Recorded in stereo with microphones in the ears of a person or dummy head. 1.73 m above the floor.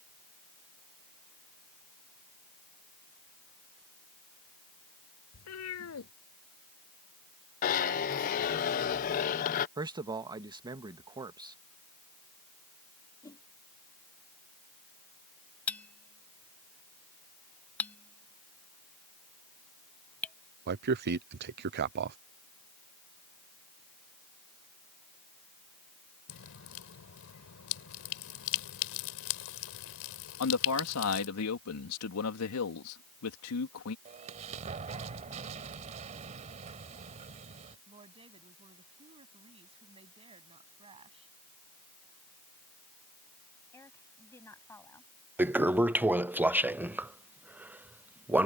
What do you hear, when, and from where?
5.3 s a cat meowing: 75° left (ahead or behind)
7.6 s a zipper: 40° left (ahead or behind)
9.8 s a man speaking: 20° right (ahead or behind)
13.2 s a whoosh: 15° left (ahead or behind)
15.7 s a bell: 5° left (ahead or behind)
20.7 s a man speaking: 55° right (ahead or behind)
26.3 s dripping: 75° left (ahead or behind)
30.4 s a man speaking: 75° left (ahead or behind)
34.0 s an explosion: 40° right (ahead or behind)
37.9 s a woman speaking: 30° right (ahead or behind)
43.7 s a woman speaking: 10° left (ahead or behind)
45.4 s a toilet flushing: 10° right (ahead or behind)